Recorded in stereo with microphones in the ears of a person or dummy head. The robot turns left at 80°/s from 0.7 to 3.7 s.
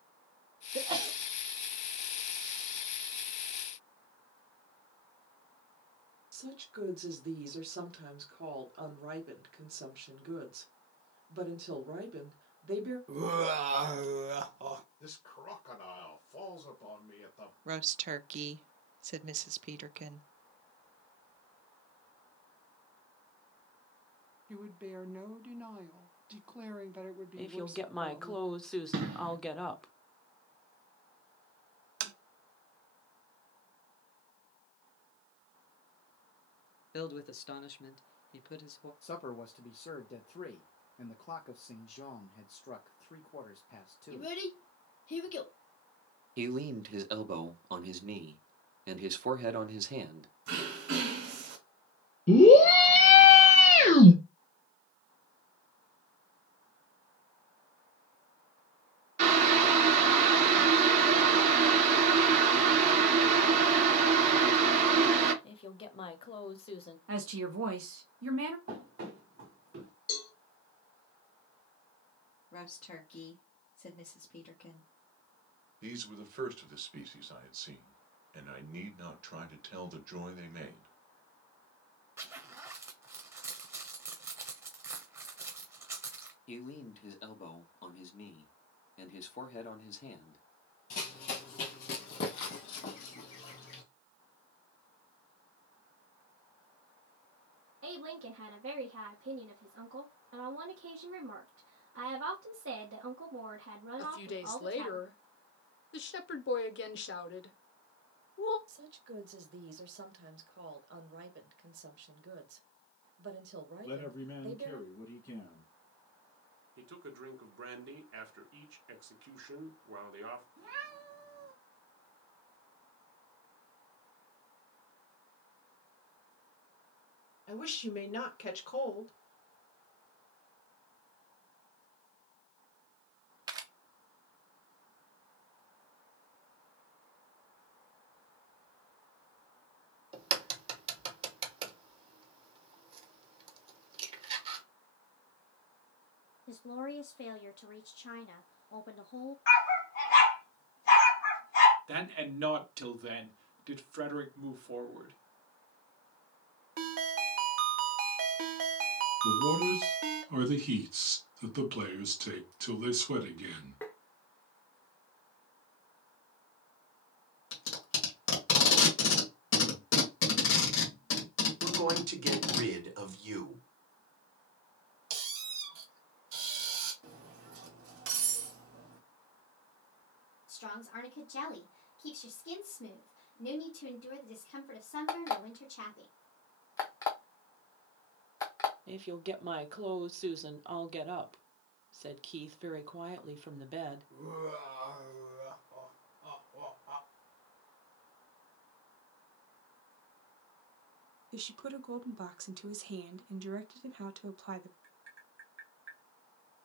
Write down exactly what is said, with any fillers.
Such goods as these are sometimes called unripened consumption goods, but until ripened, they bear... This crocodile falls upon me at the... Roast turkey, said Missus Peterkin. You would bear no denial, declaring that it would be... If you'll get my clothes, Susan, I'll get up. Filled with astonishment, he put his horse... Supper was to be served at three, and the clock of Saint Jean had struck three quarters past two. You ready? Here we go. He leaned his elbow on his knee, and his forehead on his hand. Get my clothes, Susan. As to your voice, your manner? Roast turkey, said Missus Peterkin. These were the first of the species I had seen, and I need not try to tell the joy they made. He leaned his elbow on his knee, and his forehead on his hand. Abe Lincoln had a very high opinion of his uncle, and on one occasion remarked, "I have often said that Uncle Ward had run off all the time." A few days later, the shepherd boy again shouted, "Well, such goods as these are sometimes called unripened consumption goods, but until ripened, let every man carry what he can." He took a drink of brandy after each execution, while the off. I wish you may not catch cold. His glorious failure to reach China opened a whole... Then and not till then did Frederick move forward. The waters are the heats that the players take till they sweat again. We're going to get rid of you. Strong's Arnica Jelly keeps your skin smooth. No need to endure the discomfort of sunburn or winter chapping. If you'll get my clothes, Susan, I'll get up, said Keith very quietly from the bed. She put a golden box into his hand and directed him how to apply the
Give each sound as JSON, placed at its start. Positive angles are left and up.
{"t": 0.8, "sound": "a sneeze", "azimuth_deg": -135, "distance_m": 0.7}
{"t": 6.3, "sound": "a woman speaking", "side_deg": -60, "distance_m": 1.1}
{"t": 13.1, "sound": "laughter", "side_deg": -45, "distance_m": 0.6}
{"t": 15.0, "sound": "a man speaking", "side_deg": 40, "distance_m": 1.5}
{"t": 17.6, "sound": "a woman speaking", "side_deg": -45, "distance_m": 0.5}
{"t": 24.5, "sound": "a woman speaking", "side_deg": -10, "distance_m": 0.8}
{"t": 27.4, "sound": "a woman speaking", "side_deg": 0, "distance_m": 0.6}
{"t": 28.9, "sound": "an explosion", "side_deg": -50, "distance_m": 1.8}
{"t": 32.0, "sound": "tapping", "side_deg": -80, "distance_m": 0.7}
{"t": 36.9, "sound": "a man speaking", "side_deg": 55, "distance_m": 0.7}
{"t": 39.0, "sound": "a man speaking", "side_deg": 40, "distance_m": 0.7}
{"t": 44.1, "sound": "a child speaking", "side_deg": 50, "distance_m": 1.6}
{"t": 46.4, "sound": "a man speaking", "side_deg": -55, "distance_m": 0.9}
{"t": 50.5, "sound": "throat clearing", "side_deg": -60, "distance_m": 3.0}
{"t": 52.3, "sound": "a scream", "side_deg": 45, "distance_m": 2.5}
{"t": 59.2, "sound": "boiling", "side_deg": -50, "distance_m": 1.1}
{"t": 65.4, "sound": "a woman speaking", "side_deg": 35, "distance_m": 0.7}
{"t": 67.1, "sound": "a woman speaking", "side_deg": -85, "distance_m": 1.0}
{"t": 68.7, "sound": "running footsteps", "side_deg": -45, "distance_m": 2.0}
{"t": 70.1, "sound": "a cowbell", "side_deg": 55, "distance_m": 2.5}
{"t": 72.5, "sound": "a woman speaking", "side_deg": 45, "distance_m": 1.1}
{"t": 75.8, "sound": "a man speaking", "side_deg": -50, "distance_m": 1.3}
{"t": 82.2, "sound": "a zipper", "side_deg": -15, "distance_m": 0.8}
{"t": 86.5, "sound": "a man speaking", "side_deg": 45, "distance_m": 1.3}
{"t": 90.9, "sound": "running footsteps", "side_deg": 45, "distance_m": 1.9}
{"t": 97.8, "sound": "a woman speaking", "side_deg": -80, "distance_m": 1.4}
{"t": 104.0, "sound": "a woman speaking", "side_deg": 60, "distance_m": 0.8}
{"t": 108.7, "sound": "a woman speaking", "side_deg": -65, "distance_m": 1.6}
{"t": 113.8, "sound": "a man speaking", "side_deg": 30, "distance_m": 1.6}
{"t": 116.8, "sound": "a man speaking", "side_deg": -70, "distance_m": 1.4}
{"t": 120.6, "sound": "a cat meowing", "side_deg": -60, "distance_m": 2.5}
{"t": 127.5, "sound": "a woman speaking", "side_deg": 45, "distance_m": 1.7}
{"t": 133.5, "sound": "a camera shutter", "side_deg": -20, "distance_m": 0.5}
{"t": 140.1, "sound": "a crack", "side_deg": -35, "distance_m": 1.0}
{"t": 146.5, "sound": "a woman speaking", "side_deg": 50, "distance_m": 0.5}
{"t": 149.5, "sound": "a dog barking", "side_deg": 60, "distance_m": 2.5}
{"t": 151.9, "sound": "a man speaking", "side_deg": -85, "distance_m": 1.6}
{"t": 156.8, "sound": "a ringtone", "side_deg": -45, "distance_m": 0.5}
{"t": 159.2, "sound": "a man speaking", "side_deg": -60, "distance_m": 2.0}
{"t": 163.8, "sound": "tapping", "side_deg": 10, "distance_m": 0.6}
{"t": 167.5, "sound": "tape being pulled", "side_deg": 80, "distance_m": 2.0}
{"t": 171.6, "sound": "a man speaking", "side_deg": -80, "distance_m": 2.5}
{"t": 175.1, "sound": "a squeak", "side_deg": -55, "distance_m": 1.0}
{"t": 177.0, "sound": "cutlery clinking", "side_deg": -70, "distance_m": 2.0}
{"t": 180.5, "sound": "a woman speaking", "side_deg": 75, "distance_m": 1.7}
{"t": 185.1, "sound": "an alarm clock", "side_deg": 20, "distance_m": 0.6}
{"t": 188.9, "sound": "a woman speaking", "side_deg": -40, "distance_m": 1.0}
{"t": 194.1, "sound": "laughter", "side_deg": -50, "distance_m": 1.2}
{"t": 201.3, "sound": "a woman speaking", "side_deg": -75, "distance_m": 0.7}
{"t": 204.8, "sound": "tapping", "side_deg": -75, "distance_m": 1.6}